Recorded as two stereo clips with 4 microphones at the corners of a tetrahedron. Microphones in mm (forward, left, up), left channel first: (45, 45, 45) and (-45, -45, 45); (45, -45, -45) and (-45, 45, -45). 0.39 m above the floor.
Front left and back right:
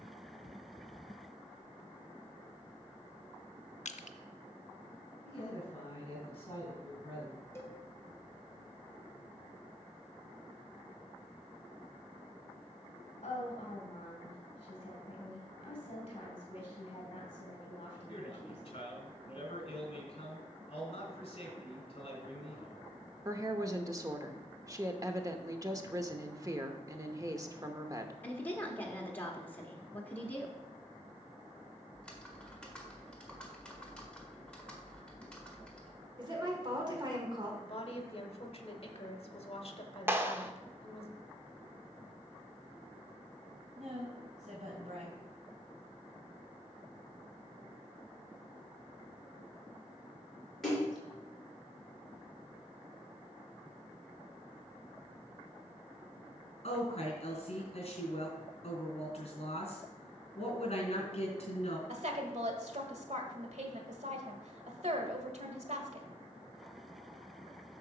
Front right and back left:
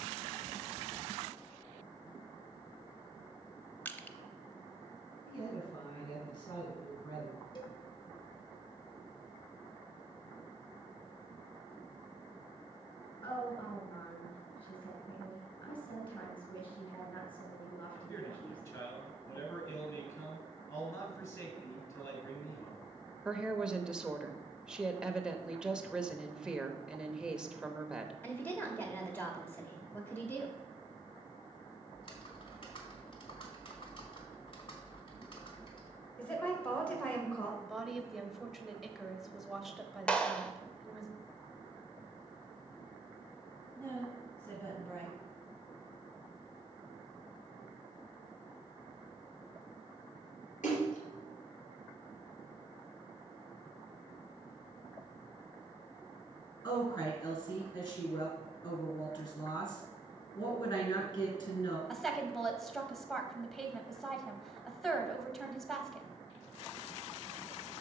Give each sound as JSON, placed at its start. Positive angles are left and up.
{"t": 3.9, "sound": "crushing", "azimuth_deg": 30, "distance_m": 0.6}
{"t": 5.2, "sound": "a man speaking", "azimuth_deg": 0, "distance_m": 4.0}
{"t": 7.5, "sound": "a cowbell", "azimuth_deg": -15, "distance_m": 1.4}
{"t": 13.2, "sound": "a woman speaking", "azimuth_deg": 0, "distance_m": 3.0}
{"t": 18.1, "sound": "a man speaking", "azimuth_deg": 15, "distance_m": 2.5}
{"t": 23.2, "sound": "a woman speaking", "azimuth_deg": -150, "distance_m": 0.8}
{"t": 28.2, "sound": "a woman speaking", "azimuth_deg": -5, "distance_m": 1.3}
{"t": 31.9, "sound": "typing on a keyboard", "azimuth_deg": -35, "distance_m": 1.6}
{"t": 36.2, "sound": "a woman speaking", "azimuth_deg": -115, "distance_m": 1.7}
{"t": 37.6, "sound": "a woman speaking", "azimuth_deg": 45, "distance_m": 1.1}
{"t": 40.1, "sound": "a clap", "azimuth_deg": -105, "distance_m": 0.7}
{"t": 43.8, "sound": "a woman speaking", "azimuth_deg": -115, "distance_m": 3.0}
{"t": 50.6, "sound": "a splash", "azimuth_deg": -40, "distance_m": 4.0}
{"t": 56.6, "sound": "a woman speaking", "azimuth_deg": 5, "distance_m": 3.5}
{"t": 61.9, "sound": "a woman speaking", "azimuth_deg": -135, "distance_m": 1.5}